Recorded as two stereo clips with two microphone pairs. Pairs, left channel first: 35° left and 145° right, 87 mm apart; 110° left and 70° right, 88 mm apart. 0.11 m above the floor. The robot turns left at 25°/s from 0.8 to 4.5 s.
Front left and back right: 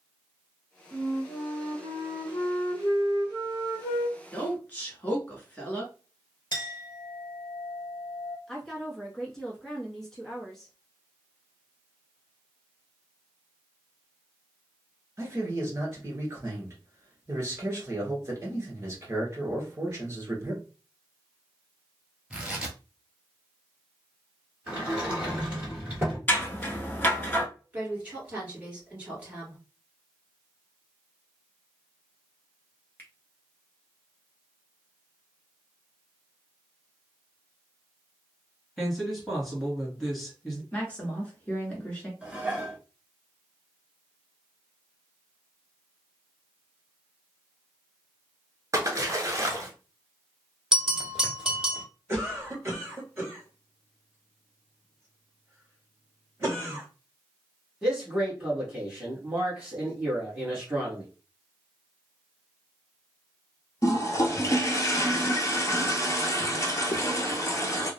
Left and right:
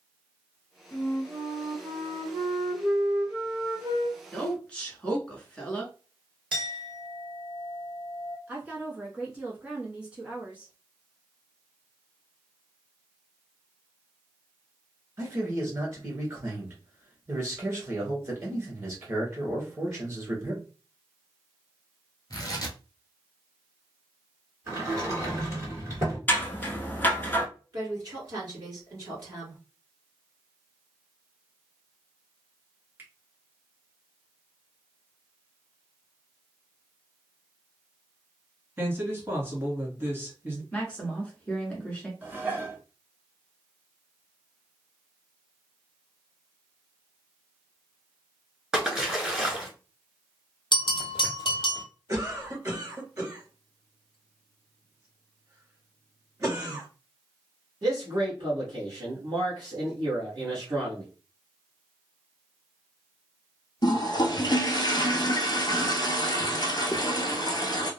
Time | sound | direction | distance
0.9 | a flute | 65° left | 1.1 m
4.3 | a woman speaking | 65° left | 1.1 m
6.5 | a clink | 20° left | 1.4 m
8.5 | a woman speaking | 35° right | 1.1 m
15.2 | a man speaking | 110° right | 1.4 m
22.3 | tearing paper | 140° left | 0.8 m
24.7 | a sliding door | 85° right | 2 m
26.3 | scissors | 75° left | 0.6 m
27.7 | a woman speaking | 80° right | 1.8 m
33.0 | a finger snap | 20° right | 1.1 m
38.8 | a man speaking | 50° right | 1.3 m
40.7 | a woman speaking | 70° left | 1.1 m
42.2 | dishes clattering | 90° right | 0.9 m
48.7 | a splash | 150° right | 0.9 m
50.7 | a bell | 135° left | 0.7 m
52.1 | a cough | 100° right | 1.9 m
57.8 | a man speaking | 65° right | 1.5 m
63.8 | a toilet flushing | 80° left | 0.6 m
66.9 | footsteps | 40° left | 0.8 m